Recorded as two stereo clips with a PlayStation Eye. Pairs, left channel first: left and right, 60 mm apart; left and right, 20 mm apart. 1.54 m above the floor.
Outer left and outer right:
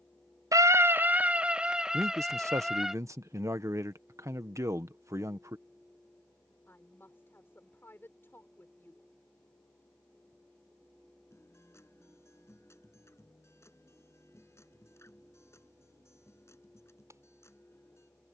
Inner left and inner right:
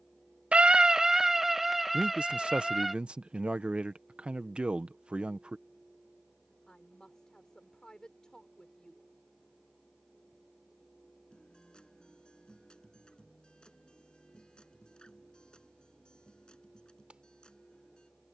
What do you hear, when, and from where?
0.5 s a scream: 65° right (ahead or behind); by 2.9 s 10° right (ahead or behind)
1.9 s a man speaking: 50° right (ahead or behind)
6.7 s a woman speaking: 35° left (ahead or behind)
11.3 s a guitar: 45° left (ahead or behind)
17.1 s a clap: 55° right (ahead or behind)